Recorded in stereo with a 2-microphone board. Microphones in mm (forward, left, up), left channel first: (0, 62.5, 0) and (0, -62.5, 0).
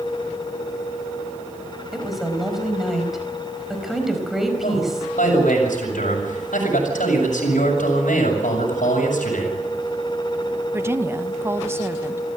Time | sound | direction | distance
1.9 | a woman speaking | 5° right (ahead or behind) | 4.5 m
4.6 | a man speaking | 80° left | 6 m
10.7 | a woman speaking | 20° right (ahead or behind) | 1.0 m